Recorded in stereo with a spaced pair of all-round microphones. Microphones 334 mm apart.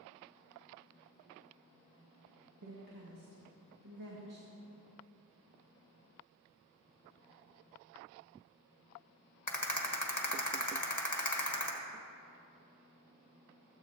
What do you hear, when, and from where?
2.6 s a woman speaking: 70° right (ahead or behind), 1.8 m; by 4.5 s 65° right (ahead or behind), 2 m
9.5 s a rattle: 60° left (ahead or behind), 1.4 m